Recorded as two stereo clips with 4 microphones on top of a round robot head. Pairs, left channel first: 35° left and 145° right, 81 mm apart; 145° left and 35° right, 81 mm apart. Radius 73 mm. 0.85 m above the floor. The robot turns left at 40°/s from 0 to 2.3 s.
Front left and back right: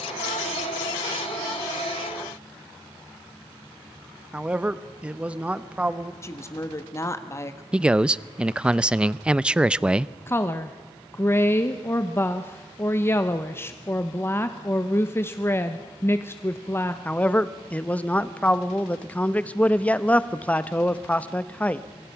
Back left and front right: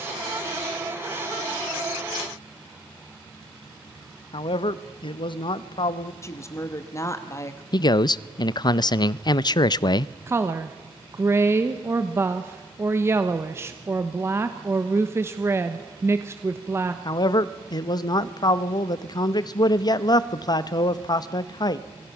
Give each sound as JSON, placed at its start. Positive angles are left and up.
{"t": 4.3, "sound": "a man speaking", "azimuth_deg": 145, "distance_m": 0.9}
{"t": 6.2, "sound": "a woman speaking", "azimuth_deg": 90, "distance_m": 1.6}
{"t": 7.7, "sound": "a man speaking", "azimuth_deg": 140, "distance_m": 0.5}
{"t": 10.3, "sound": "a woman speaking", "azimuth_deg": 0, "distance_m": 1.0}
{"t": 17.1, "sound": "a man speaking", "azimuth_deg": 110, "distance_m": 0.8}